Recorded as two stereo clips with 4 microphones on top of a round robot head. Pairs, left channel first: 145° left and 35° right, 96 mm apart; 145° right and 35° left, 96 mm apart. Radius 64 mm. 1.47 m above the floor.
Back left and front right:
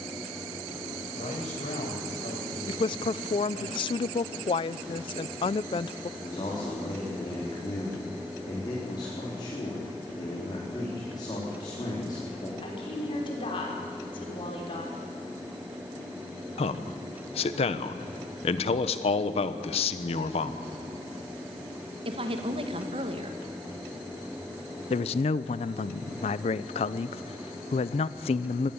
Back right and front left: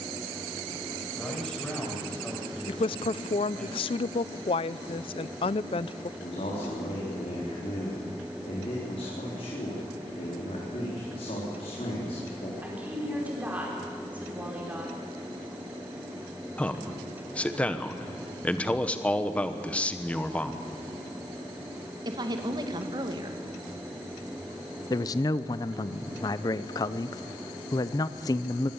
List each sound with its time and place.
1.1 s a man speaking: 135° left, 8 m
2.7 s a woman speaking: 175° right, 0.5 m
6.2 s a man speaking: 170° right, 4 m
12.6 s a woman speaking: 110° left, 5.5 m
16.6 s a man speaking: 140° left, 1.2 m
22.1 s a woman speaking: 10° right, 2 m
24.9 s a man speaking: 165° left, 0.6 m